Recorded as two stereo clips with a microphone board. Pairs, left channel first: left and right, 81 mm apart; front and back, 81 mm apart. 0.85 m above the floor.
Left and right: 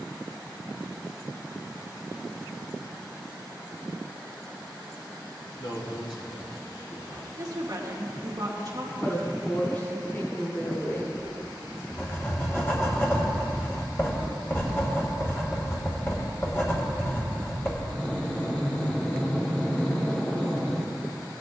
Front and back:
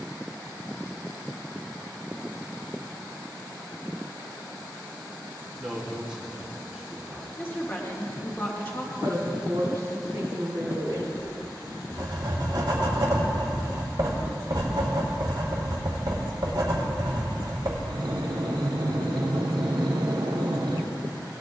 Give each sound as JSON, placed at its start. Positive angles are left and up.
{"t": 5.6, "sound": "a man speaking", "azimuth_deg": 105, "distance_m": 3.5}
{"t": 7.4, "sound": "a woman speaking", "azimuth_deg": -60, "distance_m": 1.7}
{"t": 9.0, "sound": "a woman speaking", "azimuth_deg": 150, "distance_m": 4.0}
{"t": 11.2, "sound": "writing", "azimuth_deg": 150, "distance_m": 2.0}
{"t": 17.9, "sound": "breathing", "azimuth_deg": 165, "distance_m": 1.3}